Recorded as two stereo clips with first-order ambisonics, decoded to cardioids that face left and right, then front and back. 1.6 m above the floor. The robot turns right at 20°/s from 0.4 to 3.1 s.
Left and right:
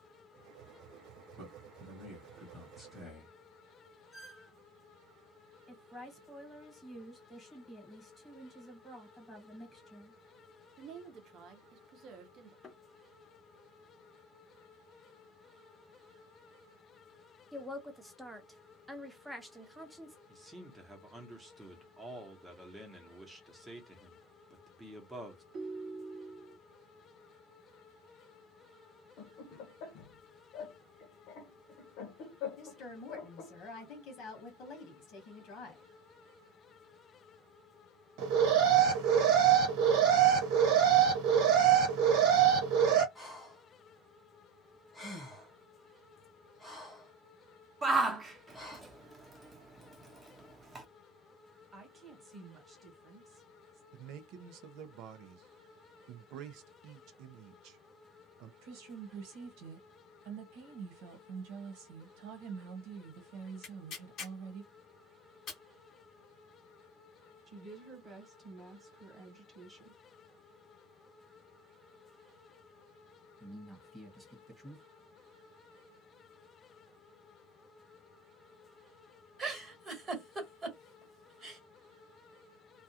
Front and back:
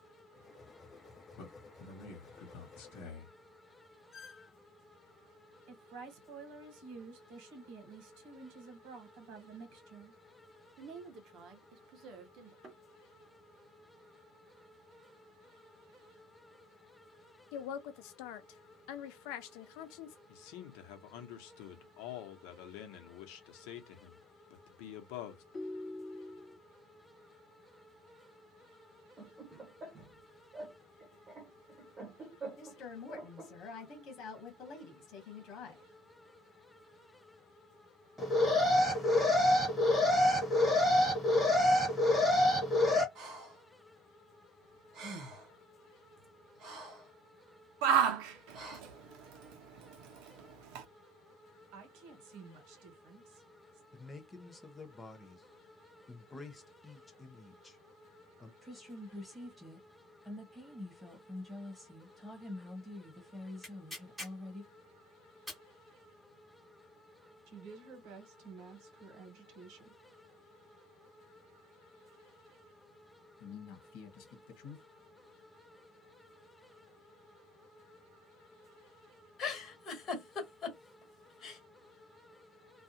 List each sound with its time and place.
1.4 s a man speaking: 25° right, 1.1 m; by 3.4 s 10° left, 1.1 m
4.1 s a squeak: 30° left, 0.8 m
5.7 s a woman speaking: straight behind, 1.2 m
10.8 s a woman speaking: 135° right, 0.7 m
12.6 s a thud: 155° left, 1.0 m
17.5 s a woman speaking: straight ahead, 0.7 m
20.3 s a man speaking: 10° right, 0.9 m
25.5 s a ringtone: 60° right, 0.5 m
29.2 s laughter: 105° left, 0.7 m
32.6 s a woman speaking: 45° left, 1.0 m
38.2 s an alarm: 95° right, 1.3 m
43.1 s breathing: straight behind, 1.5 m
47.8 s a shout: 165° right, 0.7 m
51.7 s a woman speaking: 160° right, 1.1 m
53.9 s a man speaking: 75° right, 0.6 m
58.6 s a woman speaking: 90° right, 1.3 m
63.6 s tearing paper: 95° left, 1.5 m
67.5 s a woman speaking: 160° right, 1.1 m
73.4 s a man speaking: 5° right, 1.4 m
79.4 s a giggle: 30° right, 1.6 m